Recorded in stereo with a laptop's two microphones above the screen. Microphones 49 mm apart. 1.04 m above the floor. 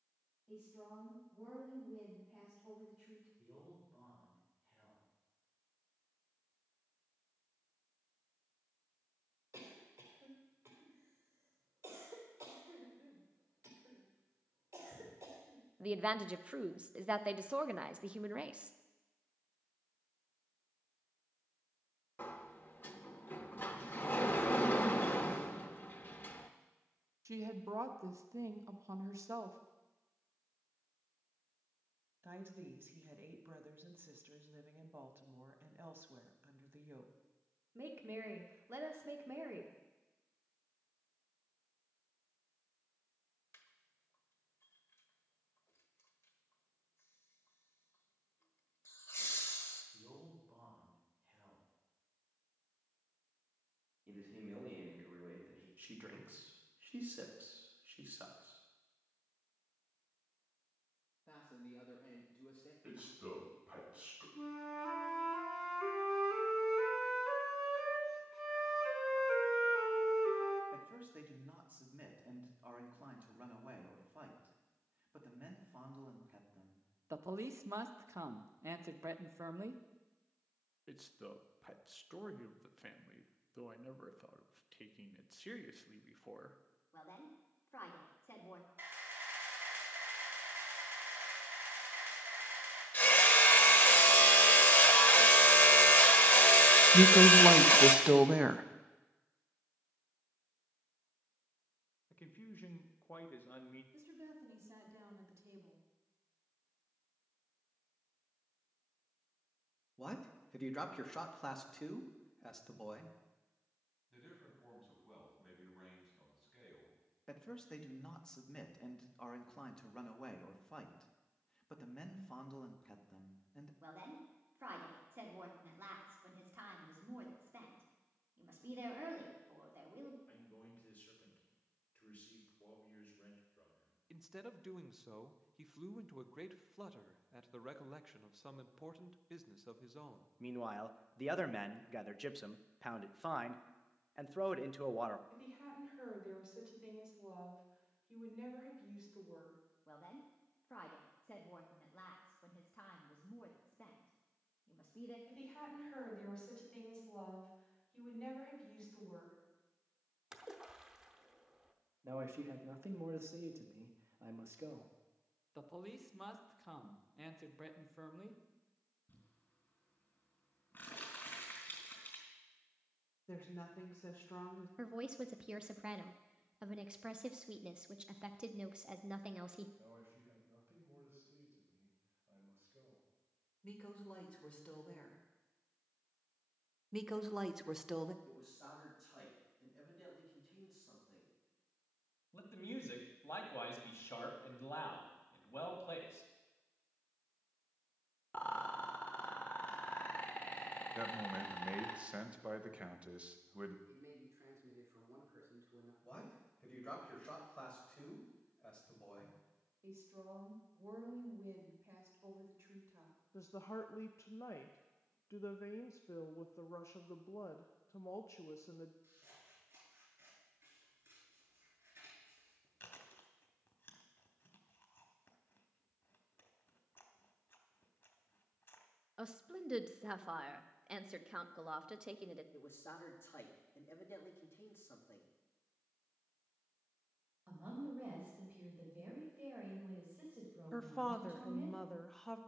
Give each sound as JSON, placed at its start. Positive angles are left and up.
{"t": 0.5, "sound": "a woman speaking", "side_deg": -10, "distance_m": 6.5}
{"t": 3.4, "sound": "a man speaking", "side_deg": -15, "distance_m": 4.5}
{"t": 9.5, "sound": "a cough", "side_deg": -80, "distance_m": 3.5}
{"t": 15.8, "sound": "a woman speaking", "side_deg": -20, "distance_m": 0.6}
{"t": 22.2, "sound": "a sliding door", "side_deg": 40, "distance_m": 0.6}
{"t": 27.2, "sound": "a woman speaking", "side_deg": -85, "distance_m": 0.8}
{"t": 32.2, "sound": "a woman speaking", "side_deg": -50, "distance_m": 1.0}
{"t": 37.8, "sound": "a woman speaking", "side_deg": -55, "distance_m": 1.3}
{"t": 43.5, "sound": "laughter", "side_deg": 60, "distance_m": 1.2}
{"t": 49.9, "sound": "a man speaking", "side_deg": -20, "distance_m": 4.5}
{"t": 54.1, "sound": "a man speaking", "side_deg": -30, "distance_m": 3.0}
{"t": 55.8, "sound": "a man speaking", "side_deg": -40, "distance_m": 2.0}
{"t": 61.3, "sound": "a man speaking", "side_deg": 35, "distance_m": 1.7}
{"t": 62.8, "sound": "a man speaking", "side_deg": -25, "distance_m": 6.5}
{"t": 64.3, "sound": "a flute", "side_deg": 0, "distance_m": 2.5}
{"t": 70.7, "sound": "a man speaking", "side_deg": -35, "distance_m": 2.0}
{"t": 77.1, "sound": "a man speaking", "side_deg": -70, "distance_m": 0.6}
{"t": 80.9, "sound": "a man speaking", "side_deg": 0, "distance_m": 0.8}
{"t": 86.9, "sound": "a woman speaking", "side_deg": 60, "distance_m": 2.5}
{"t": 88.8, "sound": "a camera shutter", "side_deg": -50, "distance_m": 3.0}
{"t": 92.9, "sound": "hammering", "side_deg": 40, "distance_m": 0.7}
{"t": 96.9, "sound": "a woman speaking", "side_deg": -20, "distance_m": 0.6}
{"t": 102.1, "sound": "a man speaking", "side_deg": 45, "distance_m": 1.1}
{"t": 103.9, "sound": "a woman speaking", "side_deg": -80, "distance_m": 2.0}
{"t": 110.0, "sound": "a man speaking", "side_deg": 10, "distance_m": 1.5}
{"t": 114.1, "sound": "a man speaking", "side_deg": 0, "distance_m": 6.5}
{"t": 117.3, "sound": "a man speaking", "side_deg": 15, "distance_m": 1.5}
{"t": 123.8, "sound": "a woman speaking", "side_deg": -50, "distance_m": 3.0}
{"t": 130.3, "sound": "a man speaking", "side_deg": 30, "distance_m": 4.0}
{"t": 134.1, "sound": "a man speaking", "side_deg": -5, "distance_m": 0.7}
{"t": 140.4, "sound": "a man speaking", "side_deg": 0, "distance_m": 0.6}
{"t": 145.3, "sound": "a woman speaking", "side_deg": -15, "distance_m": 4.0}
{"t": 149.9, "sound": "a woman speaking", "side_deg": 35, "distance_m": 1.4}
{"t": 155.3, "sound": "a woman speaking", "side_deg": 15, "distance_m": 6.5}
{"t": 160.3, "sound": "a splash", "side_deg": -15, "distance_m": 0.7}
{"t": 162.0, "sound": "a man speaking", "side_deg": -55, "distance_m": 1.2}
{"t": 165.6, "sound": "a man speaking", "side_deg": 0, "distance_m": 0.8}
{"t": 169.1, "sound": "crumpling", "side_deg": 40, "distance_m": 4.0}
{"t": 173.3, "sound": "a woman speaking", "side_deg": 65, "distance_m": 1.0}
{"t": 174.8, "sound": "a woman speaking", "side_deg": -20, "distance_m": 0.5}
{"t": 179.8, "sound": "a man speaking", "side_deg": -55, "distance_m": 5.0}
{"t": 183.6, "sound": "a woman speaking", "side_deg": 25, "distance_m": 3.0}
{"t": 186.9, "sound": "a woman speaking", "side_deg": -10, "distance_m": 0.5}
{"t": 188.2, "sound": "a man speaking", "side_deg": 0, "distance_m": 7.0}
{"t": 192.3, "sound": "a man speaking", "side_deg": 75, "distance_m": 1.8}
{"t": 198.3, "sound": "a rattle", "side_deg": 35, "distance_m": 1.9}
{"t": 200.9, "sound": "a man speaking", "side_deg": -25, "distance_m": 0.8}
{"t": 203.9, "sound": "a man speaking", "side_deg": -80, "distance_m": 3.5}
{"t": 206.0, "sound": "a man speaking", "side_deg": 20, "distance_m": 6.0}
{"t": 209.8, "sound": "a woman speaking", "side_deg": -75, "distance_m": 1.9}
{"t": 213.3, "sound": "a woman speaking", "side_deg": 80, "distance_m": 0.5}
{"t": 219.0, "sound": "scissors", "side_deg": -55, "distance_m": 5.0}
{"t": 222.8, "sound": "chewing", "side_deg": 45, "distance_m": 1.2}
{"t": 229.2, "sound": "a woman speaking", "side_deg": -15, "distance_m": 0.8}
{"t": 232.5, "sound": "a man speaking", "side_deg": 60, "distance_m": 1.8}
{"t": 237.5, "sound": "a woman speaking", "side_deg": -35, "distance_m": 4.0}
{"t": 240.7, "sound": "a woman speaking", "side_deg": 10, "distance_m": 0.7}